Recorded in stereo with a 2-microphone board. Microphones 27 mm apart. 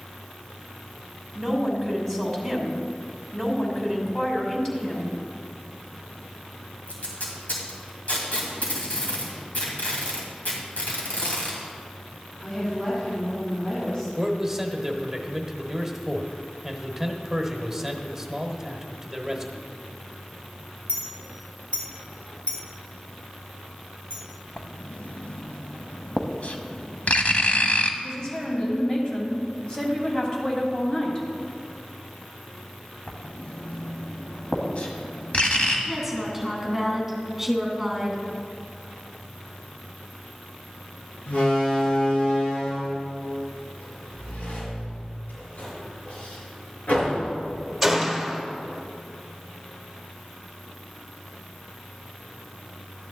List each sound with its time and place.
1.3 s a woman speaking: 20° left (ahead or behind), 2 m
6.9 s tape being pulled: 65° left (ahead or behind), 3 m
12.4 s a woman speaking: 35° left (ahead or behind), 3.5 m
14.2 s a man speaking: 15° right (ahead or behind), 1.2 m
20.9 s a clink: 40° left (ahead or behind), 2.5 m
24.6 s writing: 60° left (ahead or behind), 0.8 m
28.0 s a woman speaking: 25° left (ahead or behind), 3 m
33.1 s writing: 45° left (ahead or behind), 1.5 m
35.9 s a woman speaking: 5° right (ahead or behind), 3.5 m
41.3 s a door slam: 70° left (ahead or behind), 4.5 m
47.8 s a gunshot: 5° right (ahead or behind), 1.5 m